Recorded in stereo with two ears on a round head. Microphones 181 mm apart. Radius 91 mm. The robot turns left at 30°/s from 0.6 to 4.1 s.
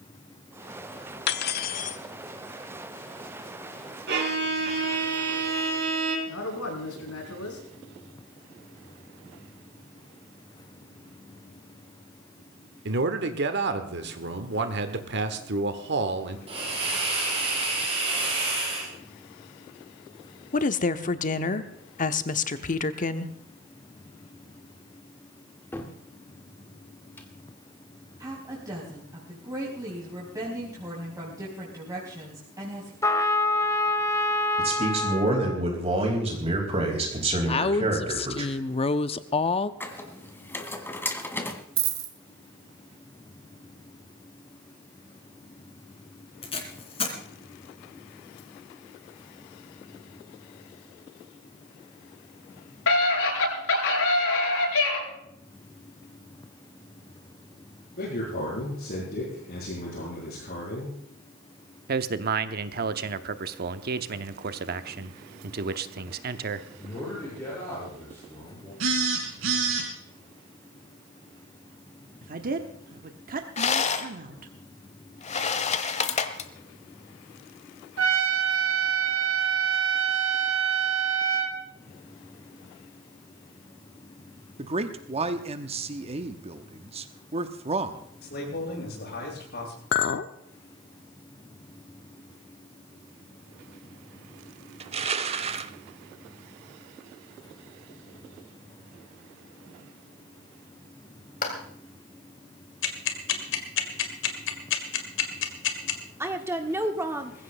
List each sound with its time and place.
1.3 s cutlery clinking: 55° left (ahead or behind), 0.7 m; by 2.0 s 35° left (ahead or behind), 0.7 m
4.1 s a violin: 55° right (ahead or behind), 4.5 m
6.3 s a man speaking: 80° left, 7 m
12.8 s a man speaking: 55° right (ahead or behind), 1.4 m
16.5 s a hiss: 30° right (ahead or behind), 7 m
20.5 s a woman speaking: 40° left (ahead or behind), 1.0 m
25.7 s a cupboard door: 10° left (ahead or behind), 1.7 m
28.2 s a woman speaking: 15° right (ahead or behind), 4.5 m
33.0 s a trumpet: 15° left (ahead or behind), 1.8 m
34.6 s a man speaking: 30° right (ahead or behind), 4.5 m
37.5 s a woman speaking: 30° left (ahead or behind), 0.6 m
39.8 s a squeak: 10° left (ahead or behind), 1.6 m
41.8 s a dropped coin: 50° right (ahead or behind), 1.6 m
46.4 s tape being pulled: 30° left (ahead or behind), 3 m
52.9 s a scream: 80° left, 8 m
57.9 s a man speaking: 45° left (ahead or behind), 9 m
61.9 s a man speaking: 45° right (ahead or behind), 0.9 m
66.8 s a man speaking: 10° left (ahead or behind), 9 m
68.8 s a phone buzzing: 65° right (ahead or behind), 5.5 m
72.2 s a woman speaking: 45° right (ahead or behind), 1.1 m
73.6 s a rattle: 35° left (ahead or behind), 1.0 m
78.0 s a trumpet: 65° right (ahead or behind), 2 m
84.6 s a man speaking: 30° right (ahead or behind), 1.0 m
88.2 s a man speaking: 50° left (ahead or behind), 9.5 m
89.9 s a clink: 50° left (ahead or behind), 0.6 m
94.8 s crushing: 30° right (ahead or behind), 0.8 m
101.4 s a clap: 40° left (ahead or behind), 3 m
102.8 s ticking: 60° left (ahead or behind), 2 m
106.2 s a woman speaking: 10° right (ahead or behind), 1.4 m